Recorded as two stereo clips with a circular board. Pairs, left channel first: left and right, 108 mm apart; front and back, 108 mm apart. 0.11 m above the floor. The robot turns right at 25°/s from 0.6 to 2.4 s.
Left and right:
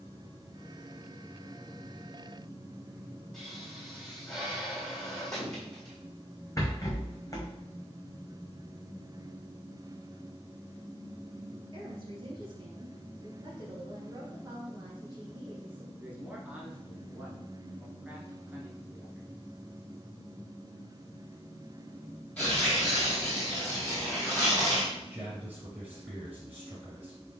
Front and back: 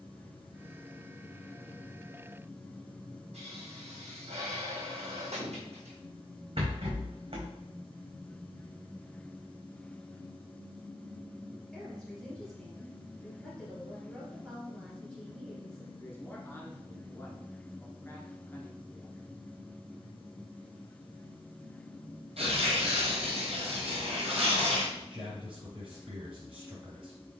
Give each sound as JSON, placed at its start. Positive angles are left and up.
{"t": 3.3, "sound": "a pop", "azimuth_deg": 175, "distance_m": 1.8}
{"t": 6.6, "sound": "a rattle", "azimuth_deg": 150, "distance_m": 1.4}
{"t": 11.7, "sound": "a woman speaking", "azimuth_deg": -95, "distance_m": 1.6}
{"t": 16.0, "sound": "a man speaking", "azimuth_deg": -40, "distance_m": 1.3}
{"t": 22.4, "sound": "tearing paper", "azimuth_deg": 165, "distance_m": 1.8}
{"t": 24.9, "sound": "a man speaking", "azimuth_deg": -165, "distance_m": 2.5}